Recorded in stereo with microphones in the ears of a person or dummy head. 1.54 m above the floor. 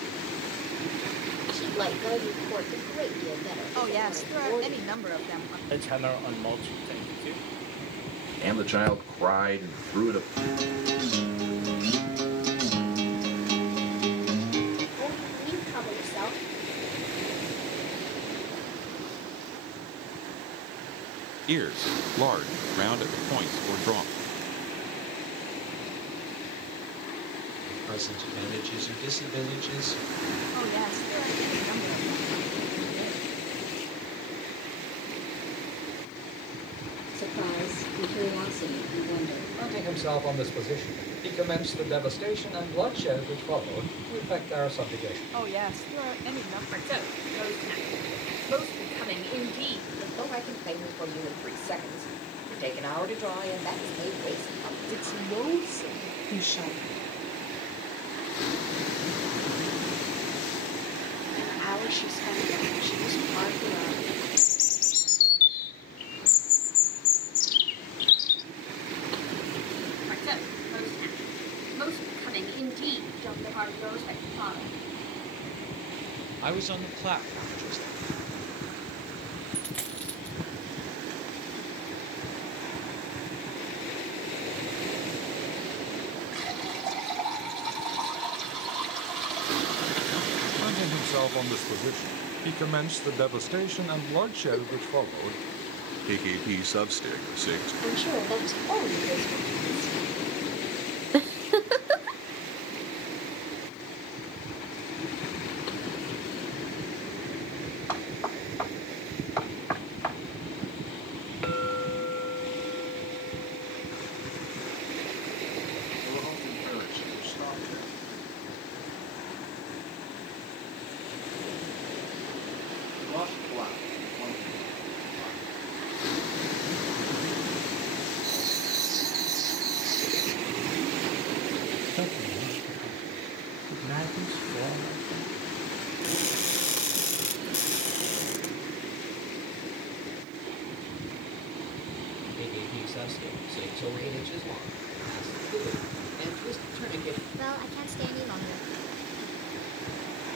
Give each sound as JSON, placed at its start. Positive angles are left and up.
{"t": 1.5, "sound": "a woman speaking", "side_deg": -5, "distance_m": 6.0}
{"t": 3.8, "sound": "a woman speaking", "side_deg": -70, "distance_m": 0.7}
{"t": 5.7, "sound": "hammering", "side_deg": -40, "distance_m": 0.7}
{"t": 8.4, "sound": "a man speaking", "side_deg": -40, "distance_m": 1.3}
{"t": 10.4, "sound": "a guitar", "side_deg": -25, "distance_m": 1.0}
{"t": 15.0, "sound": "a woman speaking", "side_deg": 10, "distance_m": 5.0}
{"t": 21.5, "sound": "a man speaking", "side_deg": -55, "distance_m": 0.7}
{"t": 27.7, "sound": "a man speaking", "side_deg": -15, "distance_m": 4.5}
{"t": 30.5, "sound": "a woman speaking", "side_deg": -65, "distance_m": 0.9}
{"t": 37.1, "sound": "a woman speaking", "side_deg": 30, "distance_m": 3.0}
{"t": 39.6, "sound": "a man speaking", "side_deg": -5, "distance_m": 6.0}
{"t": 45.3, "sound": "a woman speaking", "side_deg": -35, "distance_m": 0.7}
{"t": 46.7, "sound": "a woman speaking", "side_deg": -15, "distance_m": 4.5}
{"t": 50.0, "sound": "a man speaking", "side_deg": 10, "distance_m": 6.0}
{"t": 54.9, "sound": "a woman speaking", "side_deg": 10, "distance_m": 2.5}
{"t": 61.4, "sound": "a woman speaking", "side_deg": 20, "distance_m": 3.5}
{"t": 64.4, "sound": "a bird", "side_deg": 50, "distance_m": 0.5}
{"t": 70.1, "sound": "a woman speaking", "side_deg": -25, "distance_m": 4.0}
{"t": 76.4, "sound": "a man speaking", "side_deg": -50, "distance_m": 0.9}
{"t": 79.5, "sound": "a dropped coin", "side_deg": 5, "distance_m": 1.1}
{"t": 86.3, "sound": "a running tap", "side_deg": -5, "distance_m": 5.5}
{"t": 90.6, "sound": "a man speaking", "side_deg": -70, "distance_m": 0.8}
{"t": 94.5, "sound": "a giggle", "side_deg": 55, "distance_m": 0.6}
{"t": 96.1, "sound": "a man speaking", "side_deg": -60, "distance_m": 0.6}
{"t": 97.8, "sound": "a woman speaking", "side_deg": 0, "distance_m": 5.0}
{"t": 101.1, "sound": "a giggle", "side_deg": -15, "distance_m": 0.6}
{"t": 107.9, "sound": "knocking", "side_deg": 5, "distance_m": 6.5}
{"t": 111.4, "sound": "a clink", "side_deg": 0, "distance_m": 1.0}
{"t": 116.0, "sound": "a man speaking", "side_deg": 45, "distance_m": 2.5}
{"t": 123.0, "sound": "a man speaking", "side_deg": -20, "distance_m": 3.0}
{"t": 128.2, "sound": "writing", "side_deg": -25, "distance_m": 0.8}
{"t": 131.9, "sound": "a man speaking", "side_deg": -45, "distance_m": 1.7}
{"t": 136.0, "sound": "crushing", "side_deg": 40, "distance_m": 1.1}
{"t": 142.4, "sound": "a man speaking", "side_deg": -20, "distance_m": 5.5}
{"t": 147.4, "sound": "a woman speaking", "side_deg": -65, "distance_m": 0.8}